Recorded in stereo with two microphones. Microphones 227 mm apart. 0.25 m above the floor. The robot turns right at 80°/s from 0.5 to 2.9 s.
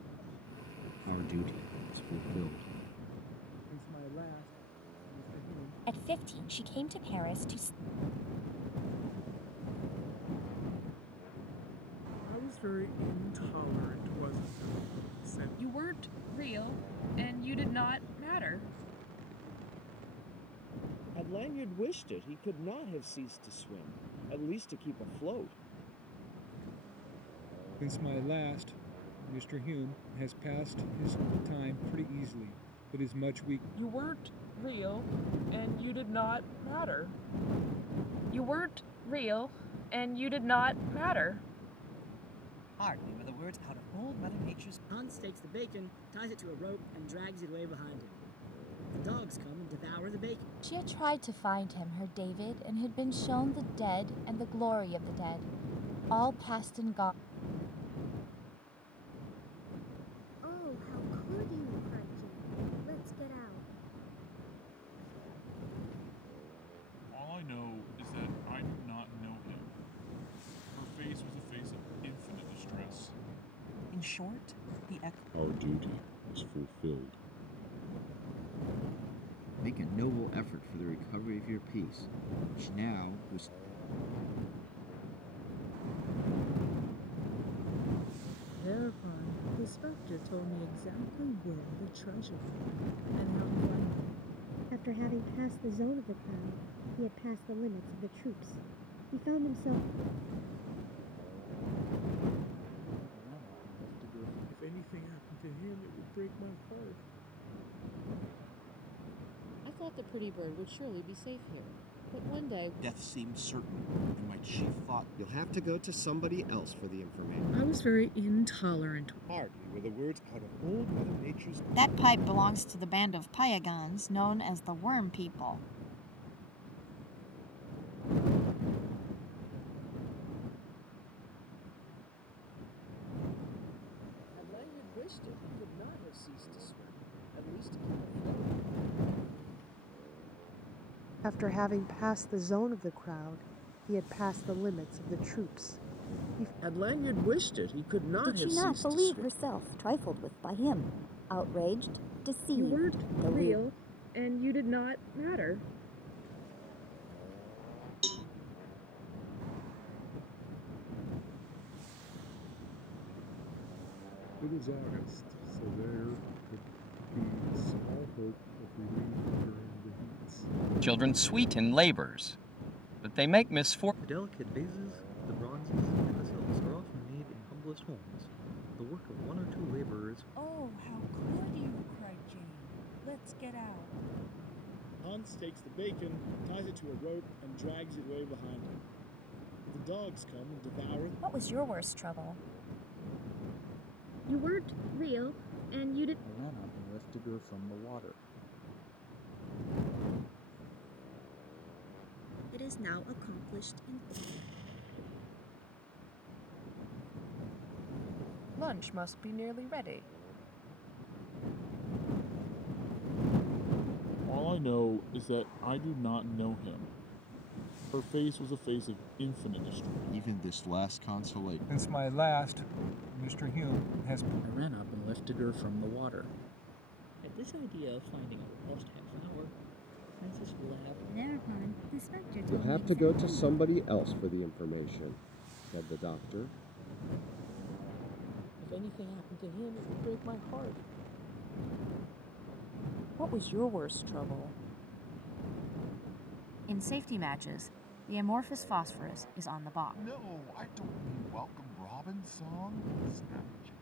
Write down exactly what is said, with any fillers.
Our duty is fulfilled. It's my last, Mister At fifteen, she came to Paris to... I was very intolerant, wasn't I? Said you weren't real, and you did not matter. Had Lanyard wished it, he could not have ceased to swim, at least to keep afloat. Since my last, Mister Hume has passed his time pretty easily, but is much weak. You weren't real, and you did not matter. You weren't real, and you did not matter. Hardly were the words out of old Mother Nature's... Hans takes the bacon, ties it to a rope, and drags it away behind him. The dogs come and devour the bacon. She had tried to find him, her David, and had been shown the dead and the glory of the dead, all past and gone. Oh, how could you, cried Jane. Let's get out. All I know is that I do not know him. Her face was a face of infinite distress. In short, the echo... Our duty is fulfilled. Make a noble effort for the recovery of your peace, which now was... Thereupon, the spectre told me exactly where the treasure was, and how to find it. After having passed the zone of the crowd, he had passed the limits of the troops. He found himself... If anything happened to him, it would break my heart. I thought the pretty bird would surely be safe here, but one day... Death seemed certain, and my chief thought... You'll have to go to somebody else for the information. I was very intolerant. Hardly were the words out of old Mother Nature's... That pipe belongs to the band of Pyagons, known as the Worm People. Had Lanyard wished it, he could not have ceased to swim, at least to keep afloat. After having passed the zone of the crowd, he had passed the limits of the troops. He had Lanyard wished it, he could not Did have ceased to swim. Did she not believe herself trifled with by him, outraged, deceived? You weren't real, and you did not matter. It was August, so there could be small hope of relief during the heats. Children sweeten labors, but they make misfortune. The delicate vases, the bronzes, and the silks are often made in humblest homes, the work of one or two laborers. Oh, how could you, cried Jane. Let's get out. Hans takes the bacon, ties it to a rope, and drags it away behind him. The dogs come and devour it. What was your worst trouble? You weren't real, and you did... I ran up and lifted her from the water. It is now accomplished in... Lunch must be nearly ready. All I know is that I do not know him. Her face was a face of infinite distress. Even this last consolation. Since my last, Mister Hume has... I ran up and lifted her from the water. At this idea of finding a lost half hour, Francis laughed. Thereupon, the spectre told You'll have to go to somebody else for the information, said the doctor. If anything happened to him, it would break my heart. What was your worst trouble? In safety matches, the amorphous phosphorus is on the box. No, I don't mean Welcome Robin's song. Snap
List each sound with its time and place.
1.1 s a man speaking: 85° right; by 2.7 s 45° left
3.7 s a man speaking: 60° left (ahead or behind)
5.9 s a woman speaking: 25° left (ahead or behind)
12.3 s a woman speaking: 80° left
15.6 s a woman speaking: 50° left (ahead or behind)
21.1 s a woman speaking: 30° left (ahead or behind)
27.8 s a man speaking: 65° right (ahead or behind)
33.8 s a woman speaking: 25° left (ahead or behind)
38.3 s a woman speaking: 5° left (ahead or behind)
42.8 s a man speaking: 40° left (ahead or behind)
44.9 s a man speaking: 55° right (ahead or behind)
50.6 s a woman speaking: 20° left (ahead or behind)
60.4 s a woman speaking: 70° left (ahead or behind)
67.1 s a man speaking: 40° left (ahead or behind)
73.9 s a woman speaking: 45° left (ahead or behind)
75.3 s a man speaking: 75° right (ahead or behind)
79.6 s a man speaking: 55° left (ahead or behind)
88.6 s a woman speaking: 70° left (ahead or behind)
94.7 s a woman speaking: 65° right (ahead or behind)
103.1 s a man speaking: 20° right (ahead or behind)
104.5 s a man speaking: 70° left (ahead or behind)
109.7 s a woman speaking: 20° right (ahead or behind)
112.8 s a man speaking: 35° right (ahead or behind)
115.2 s a man speaking: 40° right (ahead or behind)
117.5 s a woman speaking: 65° left (ahead or behind)
119.3 s a man speaking: 35° right (ahead or behind)
121.8 s a woman speaking: 30° left (ahead or behind)
134.3 s a woman speaking: 45° left (ahead or behind)
141.2 s a woman speaking: 5° right (ahead or behind)
146.6 s a woman speaking: 20° right (ahead or behind)
148.2 s a woman speaking: 10° left (ahead or behind)
152.6 s a woman speaking: 65° right (ahead or behind)
158.0 s a cowbell: 30° right (ahead or behind)
164.4 s a man speaking: 70° left (ahead or behind)
170.8 s a man speaking: 5° right (ahead or behind)
174.0 s a man speaking: 5° right (ahead or behind)
180.3 s a woman speaking: 35° left (ahead or behind)
185.0 s a man speaking: 35° left (ahead or behind)
191.2 s a woman speaking: 10° right (ahead or behind)
194.3 s a woman speaking: 60° right (ahead or behind)
196.2 s a man speaking: 25° left (ahead or behind)
202.5 s a woman speaking: 55° left (ahead or behind)
204.1 s an explosion: 85° right
208.6 s a woman speaking: 10° right (ahead or behind)
214.3 s a man speaking: 35° left (ahead or behind)
220.0 s a man speaking: 35° left (ahead or behind)
221.7 s a man speaking: 10° left (ahead or behind)
224.4 s a man speaking: 70° right (ahead or behind)
227.2 s a man speaking: 75° right (ahead or behind)
231.1 s a woman speaking: 55° right (ahead or behind)
232.5 s a man speaking: 30° left (ahead or behind)
238.6 s a man speaking: 20° left (ahead or behind)
243.2 s a woman speaking: 10° left (ahead or behind)
246.7 s a woman speaking: 10° right (ahead or behind)
249.9 s a man speaking: 5° left (ahead or behind)